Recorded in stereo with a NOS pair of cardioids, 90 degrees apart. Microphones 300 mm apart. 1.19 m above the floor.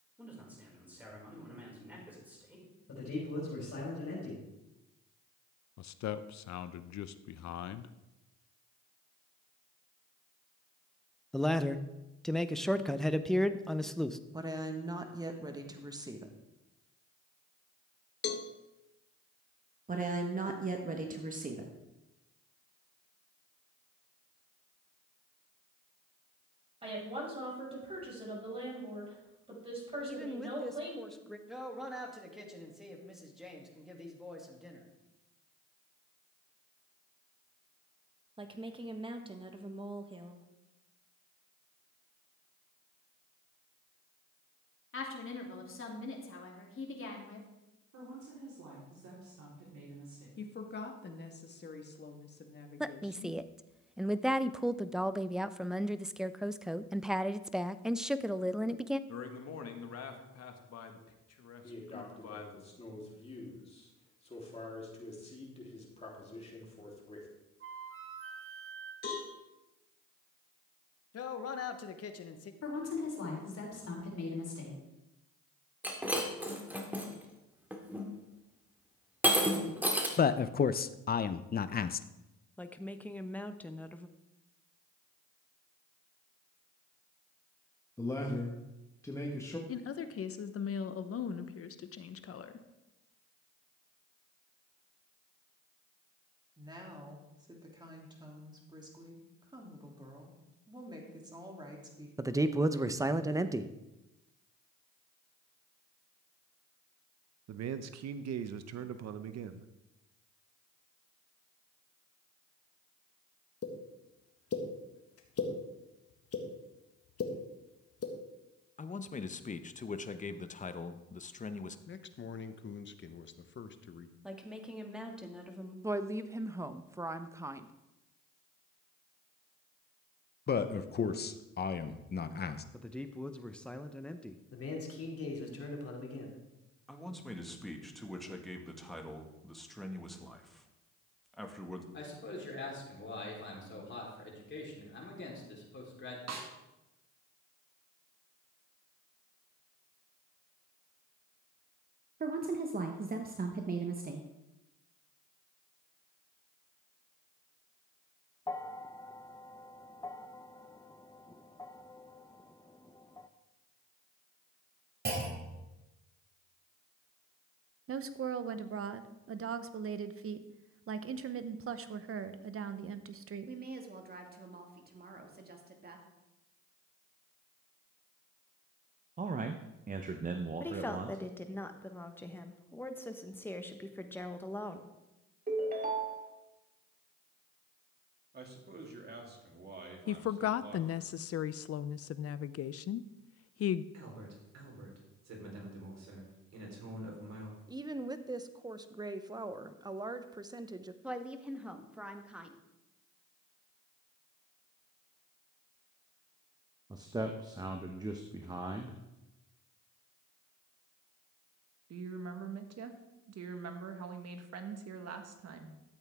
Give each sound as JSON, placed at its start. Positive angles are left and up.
{"t": 0.2, "sound": "a man speaking", "azimuth_deg": -5, "distance_m": 5.5}
{"t": 2.9, "sound": "a man speaking", "azimuth_deg": 55, "distance_m": 4.5}
{"t": 5.8, "sound": "a man speaking", "azimuth_deg": 65, "distance_m": 0.6}
{"t": 11.3, "sound": "a man speaking", "azimuth_deg": 0, "distance_m": 0.7}
{"t": 14.3, "sound": "a woman speaking", "azimuth_deg": -15, "distance_m": 1.4}
{"t": 18.2, "sound": "a cowbell", "azimuth_deg": 35, "distance_m": 0.9}
{"t": 19.9, "sound": "a woman speaking", "azimuth_deg": -25, "distance_m": 1.3}
{"t": 26.8, "sound": "a woman speaking", "azimuth_deg": -20, "distance_m": 5.5}
{"t": 30.0, "sound": "a woman speaking", "azimuth_deg": 0, "distance_m": 1.3}
{"t": 31.5, "sound": "a man speaking", "azimuth_deg": 0, "distance_m": 2.5}
{"t": 38.4, "sound": "a woman speaking", "azimuth_deg": -20, "distance_m": 1.5}
{"t": 44.9, "sound": "a woman speaking", "azimuth_deg": 45, "distance_m": 2.5}
{"t": 47.9, "sound": "a woman speaking", "azimuth_deg": -65, "distance_m": 4.0}
{"t": 50.4, "sound": "a woman speaking", "azimuth_deg": 35, "distance_m": 1.6}
{"t": 52.8, "sound": "a woman speaking", "azimuth_deg": 0, "distance_m": 0.5}
{"t": 59.1, "sound": "a man speaking", "azimuth_deg": 55, "distance_m": 1.6}
{"t": 61.6, "sound": "a man speaking", "azimuth_deg": 20, "distance_m": 3.5}
{"t": 67.6, "sound": "a flute", "azimuth_deg": -45, "distance_m": 1.9}
{"t": 69.0, "sound": "a cowbell", "azimuth_deg": 35, "distance_m": 5.5}
{"t": 71.1, "sound": "a man speaking", "azimuth_deg": 55, "distance_m": 1.2}
{"t": 72.6, "sound": "a woman speaking", "azimuth_deg": 55, "distance_m": 4.0}
{"t": 75.8, "sound": "breaking glass", "azimuth_deg": -5, "distance_m": 1.9}
{"t": 80.2, "sound": "a man speaking", "azimuth_deg": 30, "distance_m": 0.6}
{"t": 82.6, "sound": "a woman speaking", "azimuth_deg": 5, "distance_m": 0.8}
{"t": 88.0, "sound": "a man speaking", "azimuth_deg": 10, "distance_m": 1.5}
{"t": 89.7, "sound": "a woman speaking", "azimuth_deg": 50, "distance_m": 1.0}
{"t": 96.6, "sound": "a woman speaking", "azimuth_deg": -15, "distance_m": 3.0}
{"t": 102.2, "sound": "a man speaking", "azimuth_deg": -10, "distance_m": 0.7}
{"t": 107.5, "sound": "a man speaking", "azimuth_deg": -60, "distance_m": 0.7}
{"t": 113.6, "sound": "a pop", "azimuth_deg": 55, "distance_m": 1.7}
{"t": 118.8, "sound": "a man speaking", "azimuth_deg": 25, "distance_m": 0.8}
{"t": 121.9, "sound": "a man speaking", "azimuth_deg": 40, "distance_m": 1.0}
{"t": 124.2, "sound": "a woman speaking", "azimuth_deg": -5, "distance_m": 2.0}
{"t": 125.8, "sound": "a woman speaking", "azimuth_deg": -10, "distance_m": 0.7}
{"t": 130.5, "sound": "a man speaking", "azimuth_deg": 35, "distance_m": 0.9}
{"t": 132.7, "sound": "a man speaking", "azimuth_deg": 5, "distance_m": 0.7}
{"t": 134.5, "sound": "a man speaking", "azimuth_deg": 50, "distance_m": 3.0}
{"t": 136.9, "sound": "a man speaking", "azimuth_deg": 0, "distance_m": 1.8}
{"t": 141.9, "sound": "a man speaking", "azimuth_deg": 40, "distance_m": 4.0}
{"t": 146.3, "sound": "a snare drum", "azimuth_deg": -60, "distance_m": 1.9}
{"t": 152.2, "sound": "a woman speaking", "azimuth_deg": -30, "distance_m": 1.0}
{"t": 158.5, "sound": "a bell", "azimuth_deg": 10, "distance_m": 0.7}
{"t": 165.1, "sound": "a clunk", "azimuth_deg": -35, "distance_m": 3.0}
{"t": 167.9, "sound": "a woman speaking", "azimuth_deg": -50, "distance_m": 0.9}
{"t": 173.5, "sound": "a woman speaking", "azimuth_deg": -30, "distance_m": 2.0}
{"t": 179.2, "sound": "a man speaking", "azimuth_deg": -25, "distance_m": 0.7}
{"t": 180.6, "sound": "a woman speaking", "azimuth_deg": 5, "distance_m": 1.1}
{"t": 185.5, "sound": "a ringtone", "azimuth_deg": -30, "distance_m": 1.9}
{"t": 188.3, "sound": "a man speaking", "azimuth_deg": -35, "distance_m": 2.5}
{"t": 190.1, "sound": "a woman speaking", "azimuth_deg": 55, "distance_m": 0.6}
{"t": 193.9, "sound": "a man speaking", "azimuth_deg": -60, "distance_m": 4.0}
{"t": 197.7, "sound": "a woman speaking", "azimuth_deg": -15, "distance_m": 0.8}
{"t": 201.0, "sound": "a woman speaking", "azimuth_deg": -5, "distance_m": 1.3}
{"t": 206.9, "sound": "a man speaking", "azimuth_deg": -15, "distance_m": 0.9}
{"t": 211.9, "sound": "a woman speaking", "azimuth_deg": -55, "distance_m": 1.5}